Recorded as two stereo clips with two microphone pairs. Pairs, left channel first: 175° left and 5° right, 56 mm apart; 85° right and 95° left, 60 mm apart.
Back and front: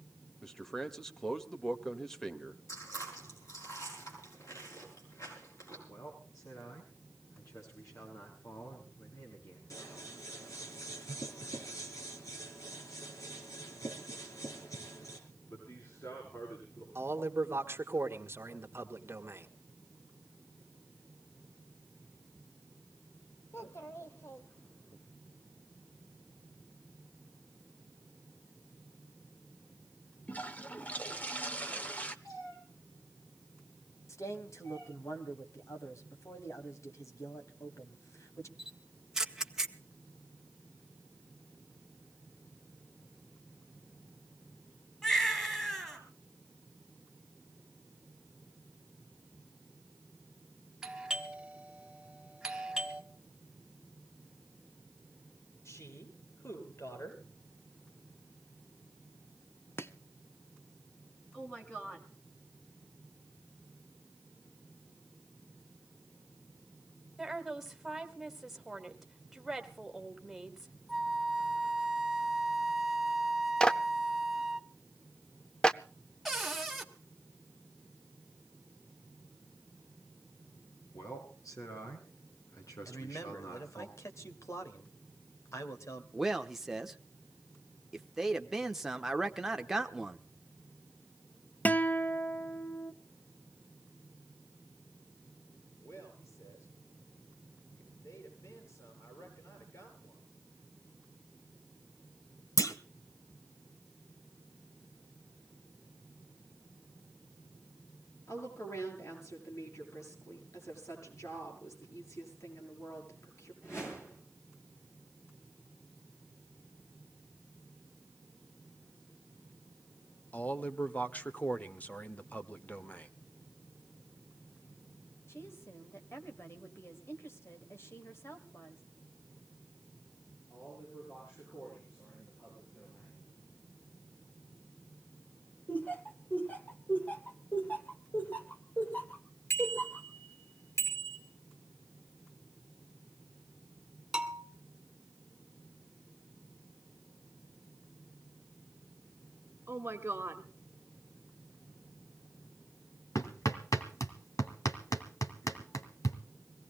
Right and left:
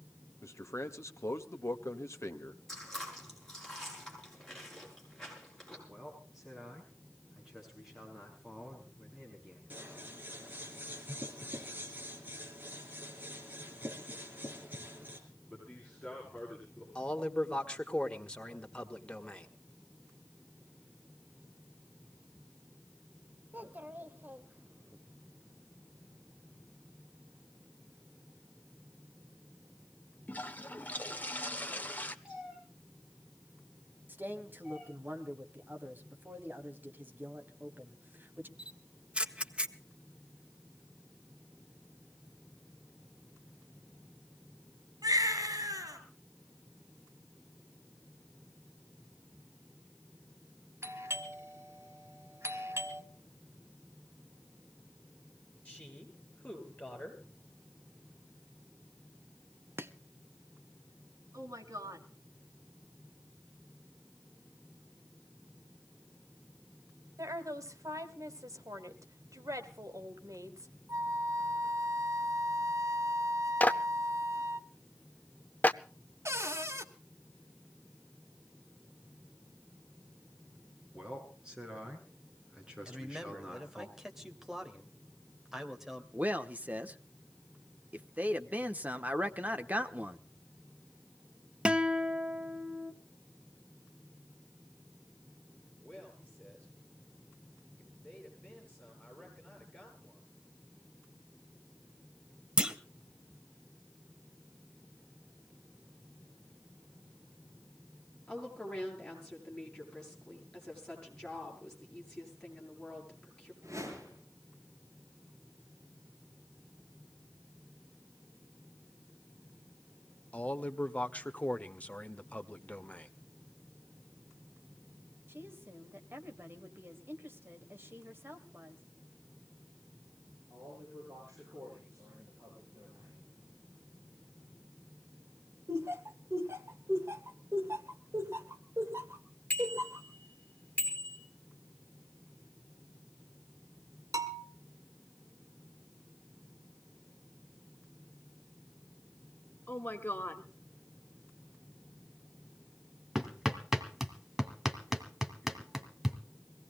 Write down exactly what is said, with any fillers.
Mister Francis closed the book on his finger. Well, said I, I trust we shall not fall with him again. But these stout-hearted... All LibriVox recordings are in the public domain. Staying to look in wonder with the others before the others did his gullet open, which... She? Who, daughter? Oh my God. There are those five Missus Hornet, dreadful old maids. Well, said I, I trust we shall not. Remember that if I catch you plotting, I will tell... Well, he says, if they'd have been some, I reckon I'd have got one. A look around, answered the Major briskly, as if such a job was the easiest thing in the world to procure. All LibriVox recordings are in the public domain. She assumed that everybody would be as interested as she herself was. All LibriVox recordings are in the public domain. Oh my God.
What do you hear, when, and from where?
0.4 s a man speaking: 105° right, 1.5 m
2.7 s chewing: 170° right, 8 m
5.9 s a man speaking: straight behind, 5 m
9.7 s scissors: 155° left, 5 m
15.5 s a man speaking: 160° right, 7 m
16.9 s a man speaking: 20° right, 1.6 m
23.5 s a child speaking: 150° left, 1.4 m
30.3 s a toilet flushing: 135° right, 1.2 m
32.2 s a cat meowing: 170° left, 8.5 m
34.1 s a man speaking: 150° left, 2.5 m
38.6 s a camera shutter: 60° left, 1.1 m
45.0 s a baby crying: 95° left, 4.5 m
50.8 s a doorbell: 75° left, 2.5 m
55.6 s a woman speaking: 155° right, 7.5 m
59.8 s chopping: 140° left, 0.7 m
61.3 s a woman speaking: 110° left, 3.5 m
67.2 s a woman speaking: 80° left, 2 m
70.9 s a flute: 80° left, 0.8 m
73.6 s a clap: 125° right, 0.7 m
76.2 s a cupboard door: 85° left, 2.0 m
80.9 s a man speaking: 170° left, 5.5 m
82.8 s a man speaking: straight behind, 2 m
86.1 s a man speaking: 70° left, 1.0 m
91.7 s a guitar: 155° left, 0.7 m
95.8 s a man speaking: 160° right, 9.5 m
102.6 s a clunk: 170° left, 1.2 m
108.3 s a woman speaking: 165° right, 8.5 m
113.6 s a whoosh: 130° left, 6.5 m
120.3 s a man speaking: 140° right, 1.2 m
125.3 s a woman speaking: 140° left, 2.5 m
130.5 s a man speaking: 140° left, 9.5 m
135.7 s laughter: 120° left, 1.9 m
139.5 s a bicycle bell: 150° right, 5 m
144.1 s a bell: 75° left, 1.8 m
149.7 s a woman speaking: 40° right, 1.9 m
153.2 s hammering: straight behind, 2 m